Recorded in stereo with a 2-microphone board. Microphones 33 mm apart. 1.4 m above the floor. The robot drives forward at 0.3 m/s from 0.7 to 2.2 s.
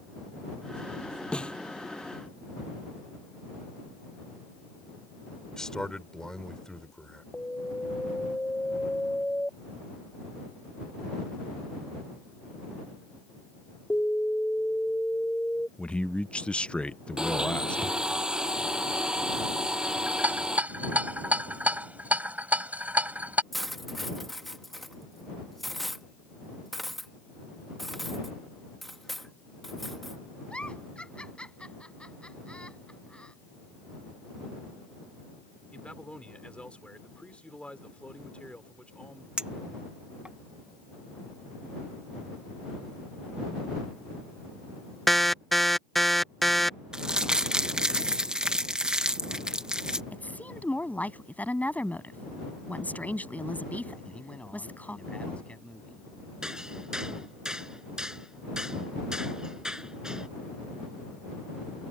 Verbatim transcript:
He started blindly through the grass. When he reached the straight, the whale asked, In Babylonia, as elsewhere, the priests utilized the floating material from which all... More likely that another motive, one strangely Elizabethan, he went on, was the call. The paddles kept moving.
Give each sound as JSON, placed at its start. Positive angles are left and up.
{"t": 1.3, "sound": "a snare drum", "side_deg": 30}
{"t": 5.6, "sound": "a man speaking", "side_deg": 20}
{"t": 7.3, "sound": "an alarm", "side_deg": 70}
{"t": 13.9, "sound": "an alarm", "side_deg": 60}
{"t": 15.8, "sound": "a man speaking", "side_deg": 35}
{"t": 17.2, "sound": "a blender", "side_deg": -25}
{"t": 20.1, "sound": "a rattle", "side_deg": -50}
{"t": 23.5, "sound": "cutlery clinking", "side_deg": 0}
{"t": 30.5, "sound": "a giggle", "side_deg": 35}
{"t": 35.7, "sound": "a man speaking", "side_deg": 40}
{"t": 39.4, "sound": "a clink", "side_deg": -30}
{"t": 45.1, "sound": "an alarm", "side_deg": 5}
{"t": 46.9, "sound": "crumpling", "side_deg": -25}
{"t": 50.1, "sound": "a woman speaking", "side_deg": 50}
{"t": 54.0, "sound": "a man speaking", "side_deg": 35}
{"t": 56.4, "sound": "hammering", "side_deg": -20}